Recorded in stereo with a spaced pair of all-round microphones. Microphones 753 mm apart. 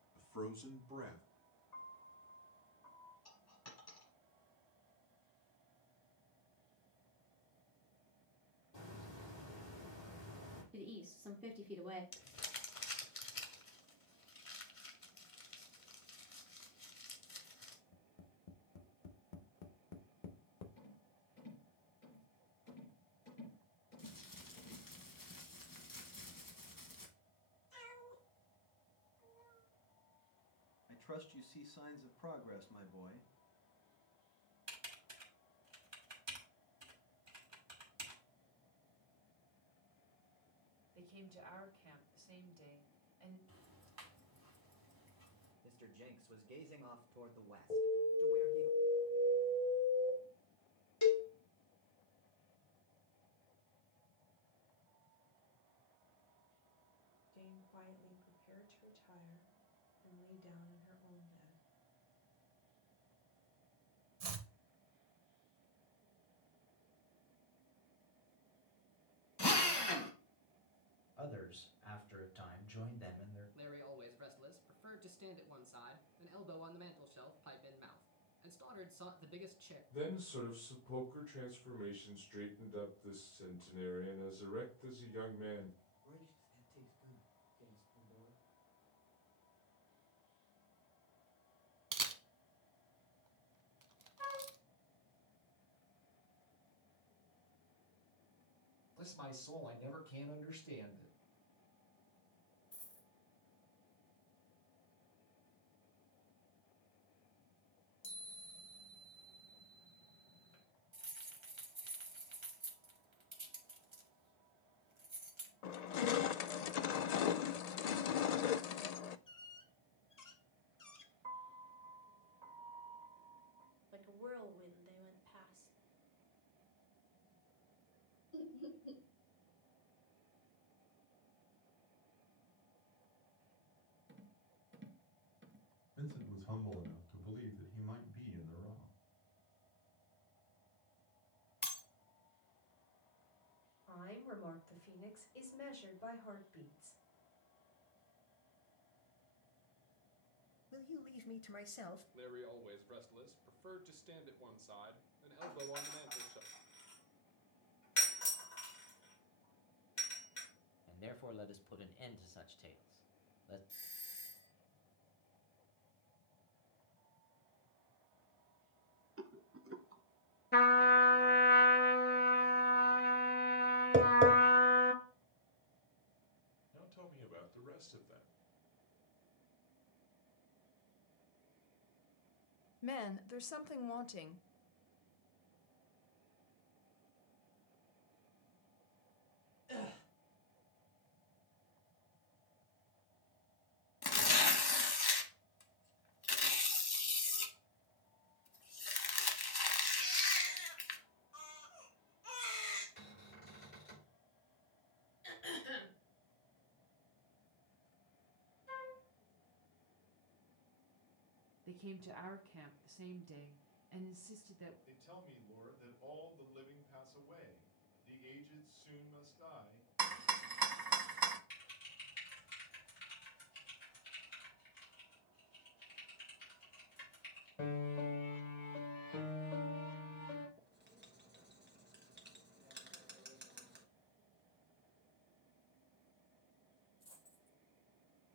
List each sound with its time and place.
0.1 s a man speaking: 40° left (ahead or behind), 1.4 m; by 1.2 s 25° right (ahead or behind), 1.8 m
1.7 s a piano: 65° left (ahead or behind), 2 m
3.2 s a dropped coin: 55° left (ahead or behind), 1.7 m
8.7 s a hiss: 75° left (ahead or behind), 5.5 m
10.7 s a woman speaking: 10° right (ahead or behind), 1.5 m
12.1 s crumpling: 45° left (ahead or behind), 1.1 m
17.9 s tapping: 80° left, 0.9 m
20.8 s a rattle: 80° left, 4.5 m
24.0 s crumpling: 25° left (ahead or behind), 1.1 m
27.7 s a cat meowing: 70° left (ahead or behind), 5.5 m
30.9 s a man speaking: 30° left (ahead or behind), 1.2 m
34.7 s typing on a keyboard: 35° right (ahead or behind), 1.7 m
41.0 s a woman speaking: 45° right (ahead or behind), 2.0 m
43.5 s ticking: 30° right (ahead or behind), 1.9 m
45.6 s a man speaking: 60° right (ahead or behind), 1.1 m
47.7 s an alarm: 50° left (ahead or behind), 3 m
51.0 s a cowbell: 30° left (ahead or behind), 1.7 m
57.3 s a woman speaking: 75° left (ahead or behind), 2 m
64.2 s chopping: 55° right (ahead or behind), 0.7 m
69.4 s a drill: 35° left (ahead or behind), 1.2 m
71.2 s a man speaking: 55° left (ahead or behind), 3.5 m
73.5 s a man speaking: 20° right (ahead or behind), 1.2 m
79.9 s a man speaking: 90° left, 3 m
86.0 s a man speaking: 65° left (ahead or behind), 4 m
91.9 s a camera shutter: 30° right (ahead or behind), 0.6 m
94.2 s a flute: 60° left (ahead or behind), 3 m
99.0 s a man speaking: 80° left, 4.5 m
102.7 s a dropped coin: 45° left (ahead or behind), 2 m
108.0 s a chime: 45° left (ahead or behind), 1.2 m
110.9 s keys jangling: 40° right (ahead or behind), 1.1 m
115.6 s crushing: 60° left (ahead or behind), 0.5 m
119.3 s a squeak: 30° left (ahead or behind), 0.6 m
121.2 s a piano: 35° right (ahead or behind), 1.7 m
123.9 s a woman speaking: 60° right (ahead or behind), 1.6 m
128.3 s laughter: 80° left, 2 m
134.1 s a rattle: 15° right (ahead or behind), 0.6 m
136.0 s a man speaking: 50° left (ahead or behind), 3 m
141.6 s breaking glass: 40° left (ahead or behind), 2 m
143.9 s a woman speaking: 65° left (ahead or behind), 3 m
150.7 s a man speaking: 45° left (ahead or behind), 0.9 m
152.1 s a man speaking: 65° right (ahead or behind), 1.3 m
155.4 s a doorbell: 70° left (ahead or behind), 2.5 m
160.9 s a man speaking: 45° left (ahead or behind), 0.8 m
163.7 s a doorbell: 55° left (ahead or behind), 1.7 m
169.2 s a rattle: 20° right (ahead or behind), 0.6 m
170.5 s a trumpet: 15° left (ahead or behind), 0.6 m
173.9 s tapping: 15° right (ahead or behind), 1.1 m
176.7 s a man speaking: 65° left (ahead or behind), 1.7 m
182.8 s a woman speaking: 55° left (ahead or behind), 0.6 m
189.7 s a gasp: 85° left, 4.5 m
194.0 s tearing paper: 35° left (ahead or behind), 0.7 m
200.0 s a baby crying: 50° left (ahead or behind), 1.7 m
203.0 s a cupboard door: 65° left (ahead or behind), 4 m
205.2 s throat clearing: 60° left (ahead or behind), 4.5 m
208.7 s a flute: 35° left (ahead or behind), 2 m
211.7 s a woman speaking: 30° right (ahead or behind), 0.8 m
214.9 s a man speaking: 70° left (ahead or behind), 4 m
220.0 s a rattle: 35° right (ahead or behind), 0.5 m
221.5 s typing on a keyboard: 90° left, 4.5 m
227.6 s a piano: 60° left (ahead or behind), 1.2 m
230.6 s writing: 15° right (ahead or behind), 1.2 m
237.0 s a dropped coin: 75° left (ahead or behind), 4.5 m